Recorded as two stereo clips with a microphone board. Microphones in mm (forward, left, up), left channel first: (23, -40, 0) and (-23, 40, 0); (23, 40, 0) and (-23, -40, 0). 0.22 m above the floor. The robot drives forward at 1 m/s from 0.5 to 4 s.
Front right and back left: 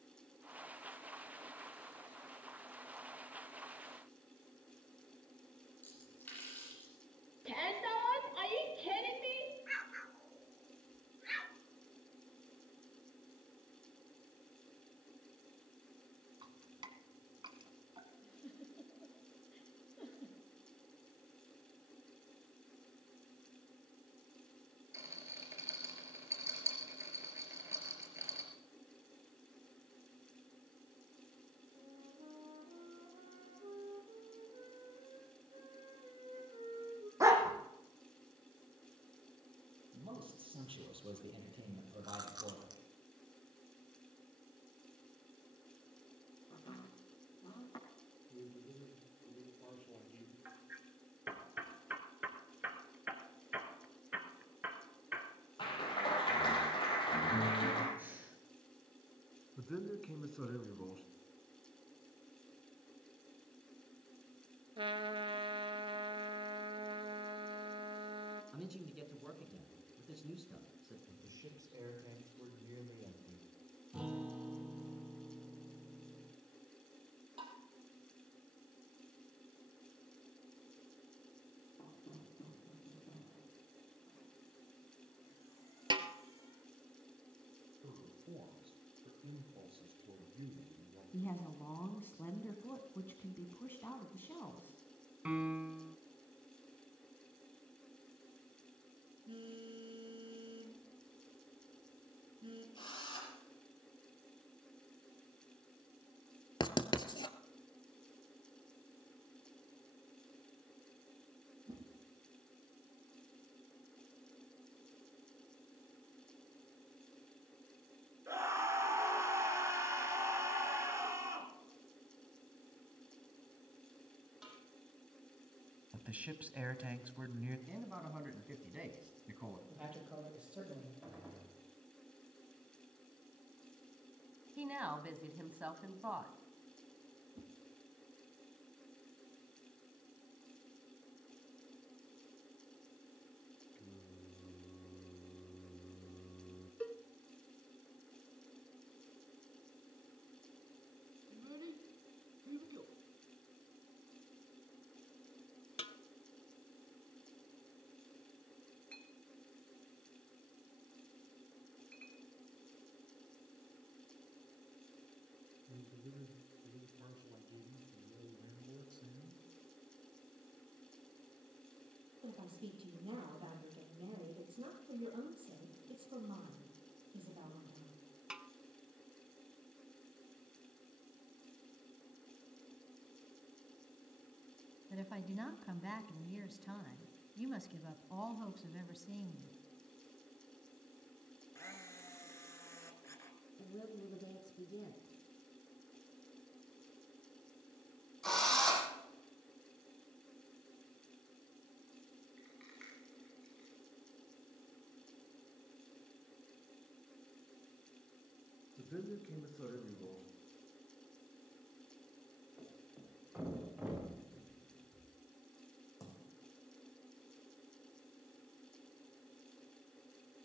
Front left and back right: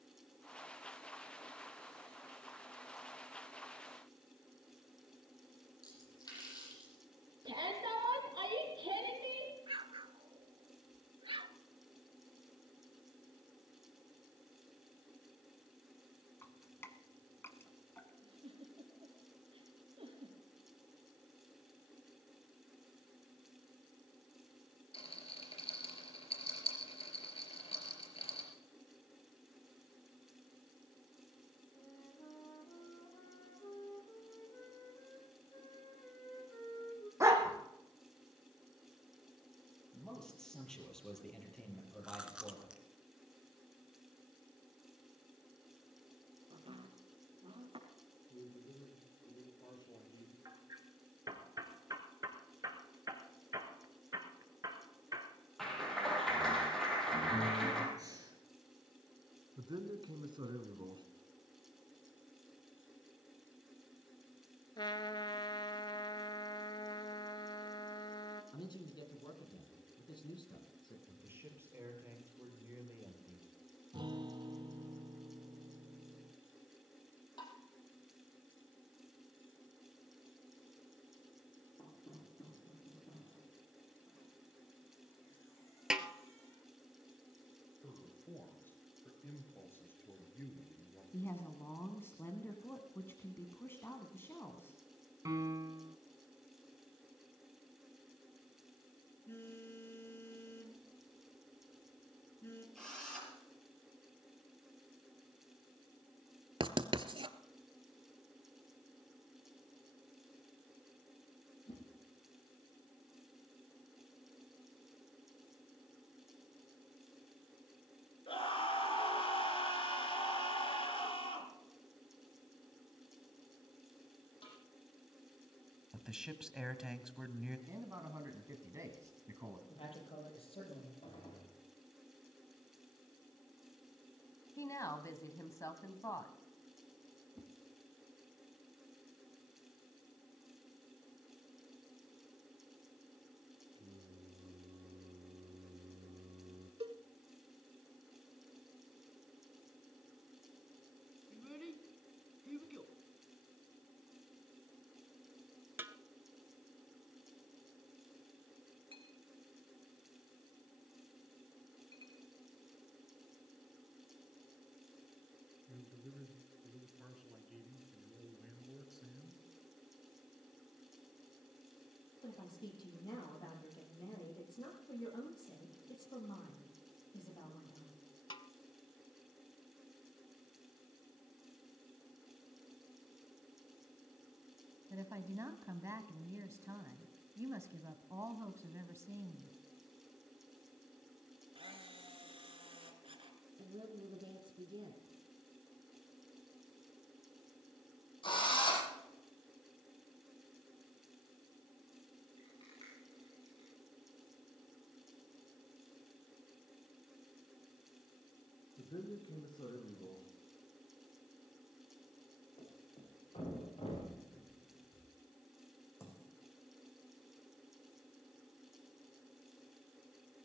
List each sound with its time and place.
5.8 s a splash: 10° left, 8.5 m
7.5 s a shout: 155° right, 3.5 m
9.7 s an explosion: 150° right, 0.6 m
16.4 s dripping: 120° left, 1.5 m
18.2 s a giggle: 140° right, 5 m
24.9 s a rattle: 60° left, 4 m
31.7 s a flute: 110° left, 9.5 m
37.2 s a dog barking: straight behind, 3 m
39.9 s a man speaking: 145° left, 4.5 m
42.0 s chewing: 160° left, 1.4 m
46.5 s chopping: 95° right, 4 m
48.3 s a man speaking: 20° left, 4.5 m
50.5 s hammering: 170° right, 1.9 m
55.6 s a clap: 25° right, 5 m
58.0 s breathing: 170° right, 3.5 m
59.6 s a man speaking: 145° right, 2 m
64.8 s a trumpet: 100° left, 0.8 m
68.5 s a man speaking: 35° left, 3 m
71.1 s a man speaking: 175° left, 4.5 m
73.9 s a guitar: 160° right, 1.3 m
77.4 s tapping: 100° left, 3.5 m
81.8 s knocking: straight ahead, 9.5 m
85.9 s a snare drum: 155° left, 1.4 m
87.8 s a man speaking: 125° left, 3 m
91.1 s a woman speaking: straight ahead, 1.4 m
95.2 s a piano: 165° right, 0.7 m
99.3 s a phone buzzing: 120° left, 2 m
102.8 s a drill: 25° right, 6 m
106.6 s writing: 90° right, 0.9 m
111.7 s a whoosh: 65° left, 6.5 m
118.3 s a scream: 65° left, 3 m
124.4 s a snare drum: 35° left, 5.5 m
125.9 s a man speaking: 165° left, 1.3 m
127.7 s a man speaking: 165° right, 1.5 m
129.7 s a man speaking: 45° left, 6 m
131.0 s a gunshot: 45° left, 5 m
134.6 s a woman speaking: 60° left, 1.3 m
137.3 s a whoosh: 155° left, 3 m
143.8 s singing: 135° right, 1.8 m
146.8 s a cowbell: 135° right, 0.6 m
151.3 s a child speaking: 150° left, 1.5 m
155.8 s a snare drum: 55° right, 0.6 m
158.9 s a clink: 135° right, 2.0 m
165.7 s a man speaking: 150° left, 2.5 m
172.2 s a woman speaking: 100° left, 6.5 m
178.3 s a snare drum: 40° left, 0.7 m
184.9 s a woman speaking: 150° right, 1.1 m
191.6 s a camera shutter: 115° right, 1.9 m
193.6 s a woman speaking: 100° right, 2.5 m
198.2 s a drill: 25° left, 5.5 m
202.4 s a rattle: 30° left, 8.5 m
208.8 s a man speaking: 25° left, 3.5 m
212.6 s a thud: 45° left, 6.5 m
216.0 s a dropped coin: 5° right, 5.5 m